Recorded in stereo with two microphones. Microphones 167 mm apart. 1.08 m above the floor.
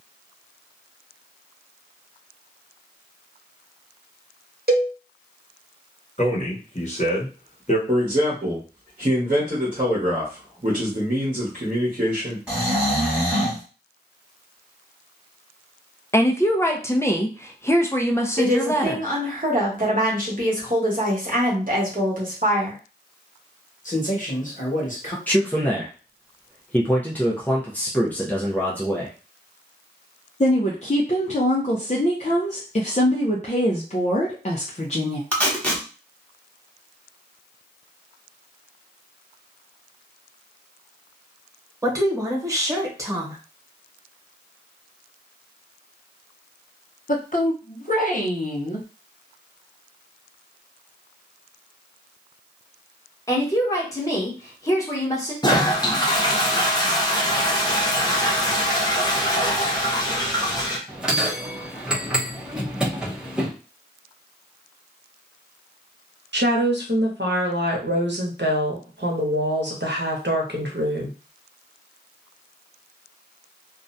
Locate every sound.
4.7 s a cowbell: 60° right (ahead or behind), 0.7 m
6.2 s a man speaking: 40° left (ahead or behind), 1.1 m
7.9 s a man speaking: 45° right (ahead or behind), 1.0 m
12.5 s snoring: 5° right (ahead or behind), 1.3 m
16.1 s a woman speaking: 15° left (ahead or behind), 0.5 m
18.4 s a woman speaking: 50° right (ahead or behind), 1.0 m
23.9 s a man speaking: 45° left (ahead or behind), 1.2 m
25.3 s a man speaking: 10° left (ahead or behind), 0.6 m
30.4 s a woman speaking: 40° left (ahead or behind), 0.5 m
35.3 s tape being pulled: 10° left (ahead or behind), 0.9 m
41.8 s a woman speaking: 15° right (ahead or behind), 0.9 m
47.1 s a woman speaking: 50° left (ahead or behind), 0.7 m
53.3 s a woman speaking: 20° left (ahead or behind), 1.1 m
55.4 s a toilet flushing: 25° left (ahead or behind), 0.6 m
60.9 s a bell: 5° right (ahead or behind), 0.7 m
66.3 s a woman speaking: 75° right (ahead or behind), 0.8 m